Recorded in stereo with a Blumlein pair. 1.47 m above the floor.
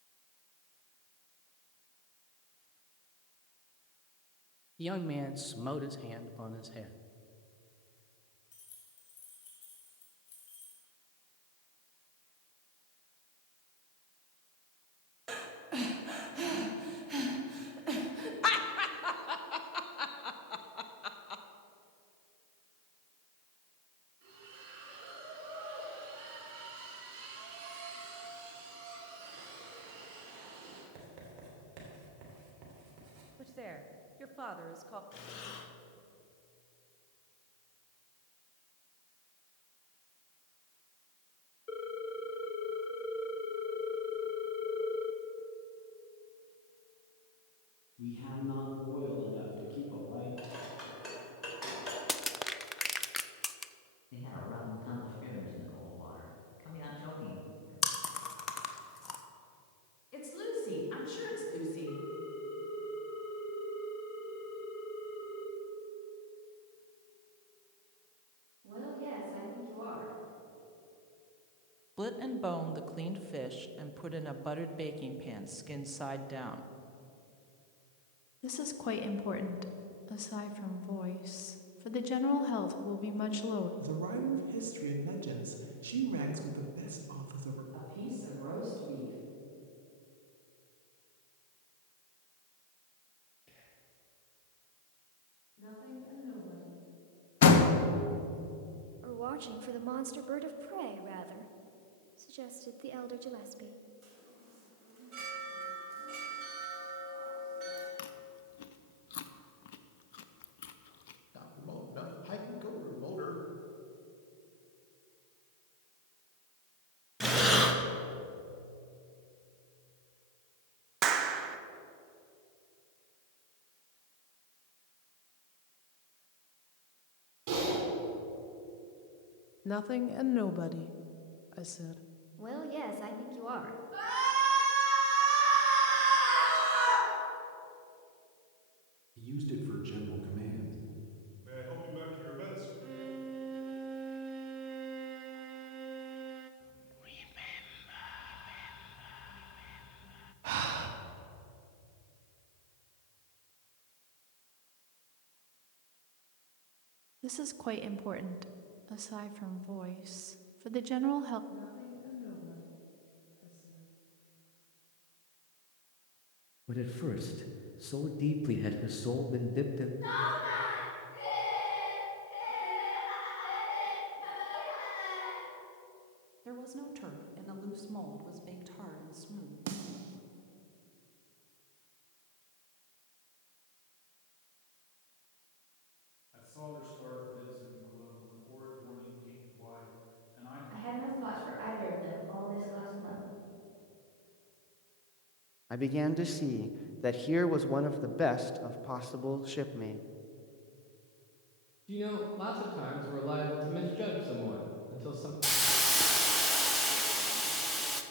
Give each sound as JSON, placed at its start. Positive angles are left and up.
{"t": 4.8, "sound": "a man speaking", "azimuth_deg": 0, "distance_m": 0.7}
{"t": 8.5, "sound": "keys jangling", "azimuth_deg": 40, "distance_m": 4.0}
{"t": 15.3, "sound": "breathing", "azimuth_deg": -15, "distance_m": 1.6}
{"t": 18.4, "sound": "laughter", "azimuth_deg": 20, "distance_m": 1.2}
{"t": 24.2, "sound": "a splash", "azimuth_deg": -50, "distance_m": 2.5}
{"t": 30.9, "sound": "writing", "azimuth_deg": -35, "distance_m": 3.0}
{"t": 33.4, "sound": "a woman speaking", "azimuth_deg": -10, "distance_m": 1.1}
{"t": 35.1, "sound": "breathing", "azimuth_deg": 35, "distance_m": 1.0}
{"t": 41.7, "sound": "a ringtone", "azimuth_deg": 35, "distance_m": 0.9}
{"t": 48.0, "sound": "a man speaking", "azimuth_deg": 45, "distance_m": 2.5}
{"t": 50.4, "sound": "dishes clattering", "azimuth_deg": 5, "distance_m": 3.5}
{"t": 52.1, "sound": "crushing", "azimuth_deg": 5, "distance_m": 0.5}
{"t": 54.1, "sound": "a man speaking", "azimuth_deg": 45, "distance_m": 2.5}
{"t": 57.8, "sound": "chewing", "azimuth_deg": 25, "distance_m": 1.0}
{"t": 60.1, "sound": "a woman speaking", "azimuth_deg": 30, "distance_m": 3.5}
{"t": 61.9, "sound": "a ringtone", "azimuth_deg": 30, "distance_m": 3.5}
{"t": 68.6, "sound": "a woman speaking", "azimuth_deg": -50, "distance_m": 3.0}
{"t": 72.0, "sound": "a woman speaking", "azimuth_deg": -10, "distance_m": 0.9}
{"t": 78.4, "sound": "a woman speaking", "azimuth_deg": 40, "distance_m": 1.0}
{"t": 83.8, "sound": "a woman speaking", "azimuth_deg": -65, "distance_m": 1.0}
{"t": 87.7, "sound": "a woman speaking", "azimuth_deg": -55, "distance_m": 1.9}
{"t": 93.5, "sound": "whispering", "azimuth_deg": 10, "distance_m": 1.5}
{"t": 95.6, "sound": "a woman speaking", "azimuth_deg": 35, "distance_m": 4.5}
{"t": 97.4, "sound": "a door slam", "azimuth_deg": 55, "distance_m": 0.9}
{"t": 99.0, "sound": "a woman speaking", "azimuth_deg": -50, "distance_m": 0.8}
{"t": 104.0, "sound": "a chime", "azimuth_deg": -25, "distance_m": 3.5}
{"t": 108.0, "sound": "chewing", "azimuth_deg": 55, "distance_m": 0.6}
{"t": 111.3, "sound": "a man speaking", "azimuth_deg": 45, "distance_m": 1.7}
{"t": 117.2, "sound": "breathing", "azimuth_deg": 0, "distance_m": 1.1}
{"t": 121.0, "sound": "a clap", "azimuth_deg": -30, "distance_m": 0.8}
{"t": 127.5, "sound": "typing on a keyboard", "azimuth_deg": -45, "distance_m": 4.5}
{"t": 129.7, "sound": "a woman speaking", "azimuth_deg": 25, "distance_m": 0.7}
{"t": 132.4, "sound": "a woman speaking", "azimuth_deg": -15, "distance_m": 1.7}
{"t": 133.9, "sound": "a shout", "azimuth_deg": -45, "distance_m": 4.5}
{"t": 139.2, "sound": "a man speaking", "azimuth_deg": -25, "distance_m": 3.0}
{"t": 141.4, "sound": "a man speaking", "azimuth_deg": -25, "distance_m": 4.5}
{"t": 142.8, "sound": "a violin", "azimuth_deg": -30, "distance_m": 0.6}
{"t": 146.6, "sound": "whispering", "azimuth_deg": 30, "distance_m": 0.8}
{"t": 150.4, "sound": "breathing", "azimuth_deg": -50, "distance_m": 1.1}
{"t": 157.2, "sound": "a woman speaking", "azimuth_deg": -35, "distance_m": 0.6}
{"t": 161.5, "sound": "a woman speaking", "azimuth_deg": 55, "distance_m": 2.0}
{"t": 166.7, "sound": "a man speaking", "azimuth_deg": 30, "distance_m": 0.9}
{"t": 170.0, "sound": "laughter", "azimuth_deg": 50, "distance_m": 1.8}
{"t": 176.4, "sound": "a woman speaking", "azimuth_deg": -25, "distance_m": 1.7}
{"t": 179.7, "sound": "a snare drum", "azimuth_deg": -55, "distance_m": 0.9}
{"t": 186.3, "sound": "a man speaking", "azimuth_deg": 35, "distance_m": 3.5}
{"t": 190.7, "sound": "a woman speaking", "azimuth_deg": -45, "distance_m": 3.0}
{"t": 195.7, "sound": "a man speaking", "azimuth_deg": 10, "distance_m": 0.8}
{"t": 201.9, "sound": "a man speaking", "azimuth_deg": -5, "distance_m": 1.8}
{"t": 205.4, "sound": "a hiss", "azimuth_deg": 0, "distance_m": 0.9}